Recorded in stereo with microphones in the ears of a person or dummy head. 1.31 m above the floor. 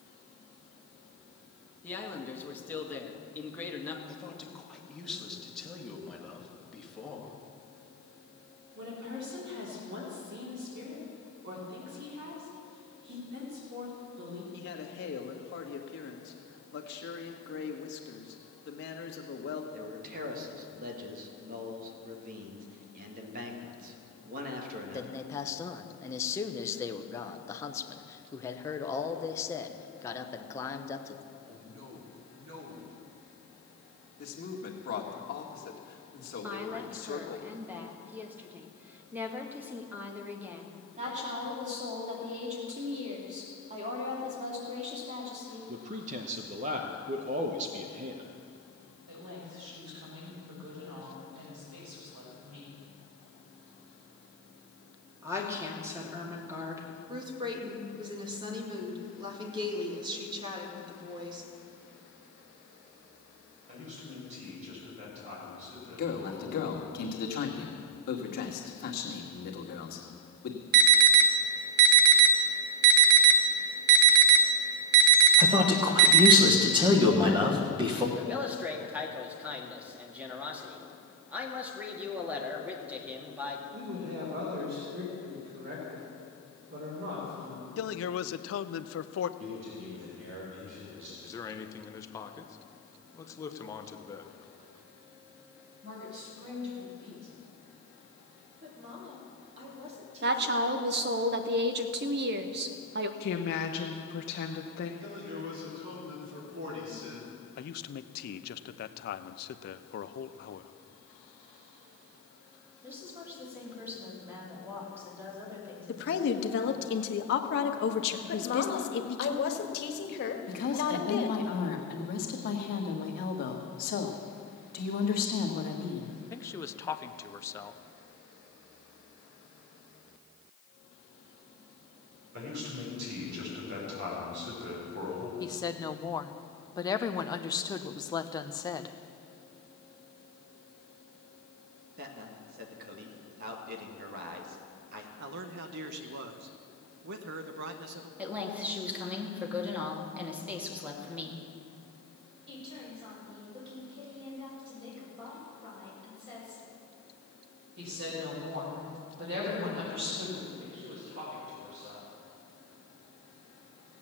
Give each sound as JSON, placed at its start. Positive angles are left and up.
{"t": 1.8, "sound": "a man speaking", "side_deg": 10, "distance_m": 1.8}
{"t": 4.1, "sound": "a man speaking", "side_deg": 5, "distance_m": 2.0}
{"t": 8.8, "sound": "a woman speaking", "side_deg": -65, "distance_m": 3.5}
{"t": 14.5, "sound": "a man speaking", "side_deg": 60, "distance_m": 1.7}
{"t": 19.7, "sound": "a man speaking", "side_deg": -45, "distance_m": 1.9}
{"t": 24.9, "sound": "a man speaking", "side_deg": 15, "distance_m": 1.0}
{"t": 31.4, "sound": "a man speaking", "side_deg": -70, "distance_m": 3.0}
{"t": 34.2, "sound": "a woman speaking", "side_deg": 50, "distance_m": 1.8}
{"t": 36.4, "sound": "a woman speaking", "side_deg": -10, "distance_m": 1.4}
{"t": 41.0, "sound": "a woman speaking", "side_deg": -40, "distance_m": 2.5}
{"t": 45.7, "sound": "a man speaking", "side_deg": -40, "distance_m": 0.9}
{"t": 49.1, "sound": "a woman speaking", "side_deg": -85, "distance_m": 6.5}
{"t": 55.2, "sound": "a woman speaking", "side_deg": -15, "distance_m": 2.5}
{"t": 57.1, "sound": "a woman speaking", "side_deg": -25, "distance_m": 2.5}
{"t": 63.7, "sound": "a man speaking", "side_deg": -40, "distance_m": 6.5}
{"t": 66.0, "sound": "a man speaking", "side_deg": 55, "distance_m": 1.9}
{"t": 70.7, "sound": "an alarm", "side_deg": -45, "distance_m": 0.7}
{"t": 75.4, "sound": "a man speaking", "side_deg": -25, "distance_m": 1.5}
{"t": 78.2, "sound": "a man speaking", "side_deg": -10, "distance_m": 1.9}
{"t": 83.7, "sound": "a man speaking", "side_deg": -60, "distance_m": 3.0}
{"t": 87.8, "sound": "a man speaking", "side_deg": 80, "distance_m": 0.7}
{"t": 89.4, "sound": "a man speaking", "side_deg": -70, "distance_m": 2.5}
{"t": 91.2, "sound": "a man speaking", "side_deg": 15, "distance_m": 1.1}
{"t": 95.8, "sound": "a woman speaking", "side_deg": -35, "distance_m": 6.5}
{"t": 98.6, "sound": "a woman speaking", "side_deg": -35, "distance_m": 3.5}
{"t": 100.2, "sound": "a woman speaking", "side_deg": -55, "distance_m": 0.7}
{"t": 103.2, "sound": "a woman speaking", "side_deg": 60, "distance_m": 1.0}
{"t": 105.0, "sound": "a man speaking", "side_deg": -75, "distance_m": 3.5}
{"t": 107.6, "sound": "a man speaking", "side_deg": 55, "distance_m": 0.7}
{"t": 112.8, "sound": "a woman speaking", "side_deg": -10, "distance_m": 3.5}
{"t": 115.9, "sound": "a woman speaking", "side_deg": 65, "distance_m": 1.2}
{"t": 118.3, "sound": "a woman speaking", "side_deg": 60, "distance_m": 1.6}
{"t": 120.5, "sound": "a woman speaking", "side_deg": 50, "distance_m": 1.6}
{"t": 126.3, "sound": "a man speaking", "side_deg": 15, "distance_m": 0.6}
{"t": 132.3, "sound": "a man speaking", "side_deg": -60, "distance_m": 4.5}
{"t": 135.4, "sound": "a woman speaking", "side_deg": 20, "distance_m": 0.7}
{"t": 142.0, "sound": "a man speaking", "side_deg": -50, "distance_m": 1.8}
{"t": 145.2, "sound": "a man speaking", "side_deg": -65, "distance_m": 0.7}
{"t": 148.2, "sound": "a woman speaking", "side_deg": -10, "distance_m": 2.0}
{"t": 152.5, "sound": "a woman speaking", "side_deg": -25, "distance_m": 7.0}
{"t": 157.8, "sound": "a woman speaking", "side_deg": -70, "distance_m": 5.0}
{"t": 160.6, "sound": "a man speaking", "side_deg": -35, "distance_m": 2.5}